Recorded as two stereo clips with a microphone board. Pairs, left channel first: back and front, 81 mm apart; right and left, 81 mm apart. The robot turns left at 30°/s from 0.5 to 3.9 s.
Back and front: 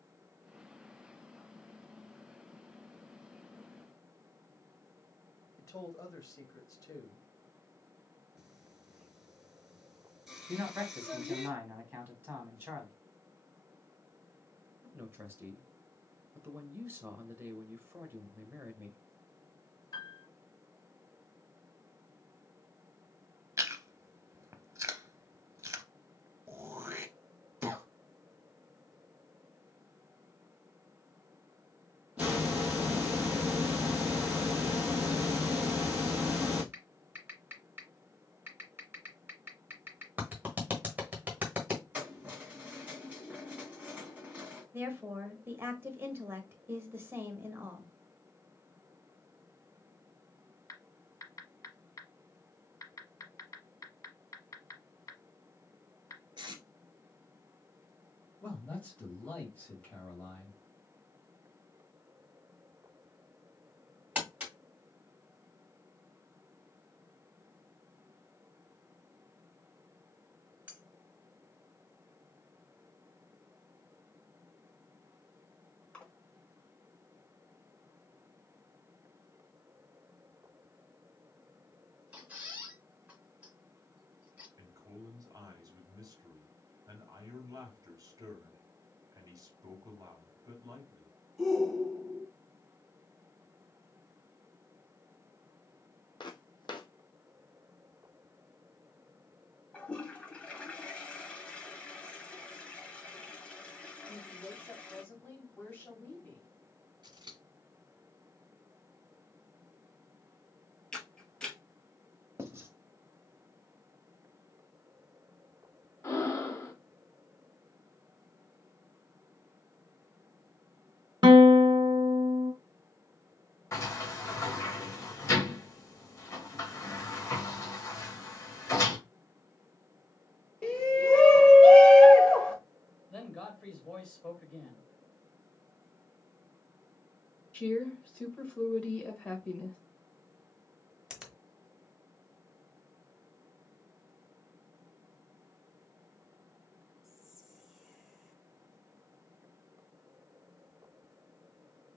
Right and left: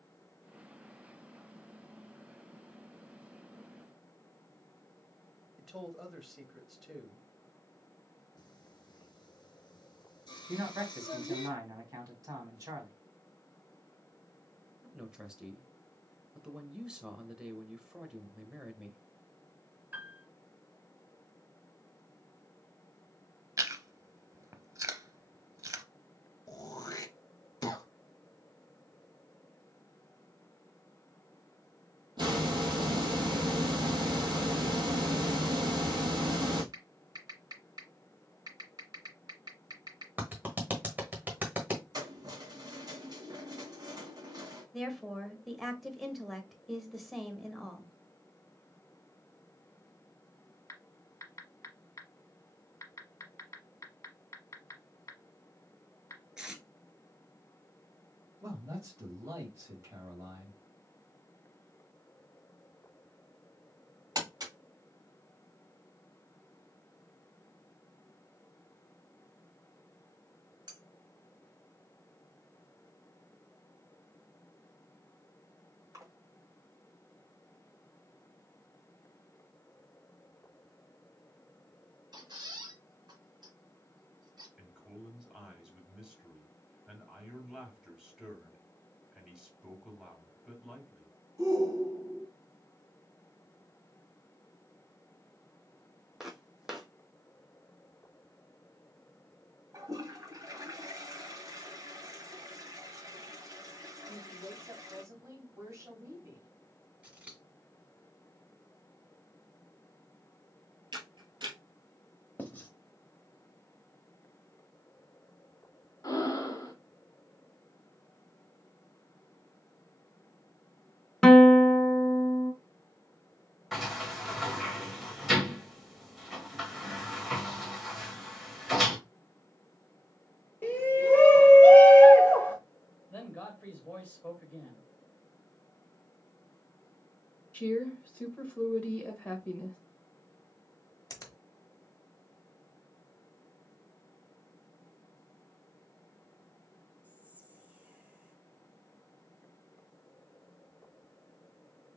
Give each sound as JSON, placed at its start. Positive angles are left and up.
{"t": 5.6, "sound": "a man speaking", "azimuth_deg": 180, "distance_m": 1.2}
{"t": 8.4, "sound": "singing", "azimuth_deg": -85, "distance_m": 1.1}
{"t": 10.5, "sound": "a man speaking", "azimuth_deg": 60, "distance_m": 1.9}
{"t": 14.8, "sound": "a man speaking", "azimuth_deg": 20, "distance_m": 0.9}
{"t": 19.9, "sound": "a piano", "azimuth_deg": 155, "distance_m": 2.0}
{"t": 23.6, "sound": "chewing", "azimuth_deg": 50, "distance_m": 0.6}
{"t": 26.5, "sound": "throat clearing", "azimuth_deg": -55, "distance_m": 0.5}
{"t": 32.2, "sound": "a hiss", "azimuth_deg": 70, "distance_m": 1.8}
{"t": 36.7, "sound": "typing on a keyboard", "azimuth_deg": 65, "distance_m": 2.5}
{"t": 40.2, "sound": "a clap", "azimuth_deg": 45, "distance_m": 1.3}
{"t": 41.9, "sound": "keys jangling", "azimuth_deg": 70, "distance_m": 1.8}
{"t": 44.7, "sound": "a woman speaking", "azimuth_deg": 0, "distance_m": 1.0}
{"t": 50.7, "sound": "typing on a keyboard", "azimuth_deg": -135, "distance_m": 1.0}
{"t": 56.4, "sound": "tape being pulled", "azimuth_deg": 5, "distance_m": 1.1}
{"t": 58.4, "sound": "a man speaking", "azimuth_deg": 115, "distance_m": 1.9}
{"t": 64.2, "sound": "crumpling", "azimuth_deg": 70, "distance_m": 2.5}
{"t": 70.7, "sound": "cutlery clinking", "azimuth_deg": 70, "distance_m": 2.5}
{"t": 75.9, "sound": "a splash", "azimuth_deg": 105, "distance_m": 1.9}
{"t": 82.1, "sound": "a squeak", "azimuth_deg": 70, "distance_m": 2.5}
{"t": 84.6, "sound": "a man speaking", "azimuth_deg": 10, "distance_m": 2.0}
{"t": 91.4, "sound": "a shout", "azimuth_deg": 90, "distance_m": 1.8}
{"t": 96.2, "sound": "footsteps", "azimuth_deg": 175, "distance_m": 0.9}
{"t": 99.7, "sound": "a toilet flushing", "azimuth_deg": 110, "distance_m": 1.2}
{"t": 104.0, "sound": "a woman speaking", "azimuth_deg": 125, "distance_m": 2.0}
{"t": 107.0, "sound": "scissors", "azimuth_deg": 15, "distance_m": 1.9}
{"t": 110.9, "sound": "a camera shutter", "azimuth_deg": 100, "distance_m": 1.5}
{"t": 112.4, "sound": "writing", "azimuth_deg": -35, "distance_m": 1.0}
{"t": 116.0, "sound": "breathing", "azimuth_deg": -125, "distance_m": 1.2}
{"t": 121.2, "sound": "a guitar", "azimuth_deg": -10, "distance_m": 0.6}
{"t": 123.7, "sound": "a sliding door", "azimuth_deg": 180, "distance_m": 1.3}
{"t": 130.6, "sound": "a shout", "azimuth_deg": -115, "distance_m": 1.1}
{"t": 133.1, "sound": "a man speaking", "azimuth_deg": -115, "distance_m": 1.5}
{"t": 137.5, "sound": "a woman speaking", "azimuth_deg": -130, "distance_m": 0.9}
{"t": 141.1, "sound": "a finger snap", "azimuth_deg": -75, "distance_m": 1.0}
{"t": 147.0, "sound": "whispering", "azimuth_deg": 75, "distance_m": 0.8}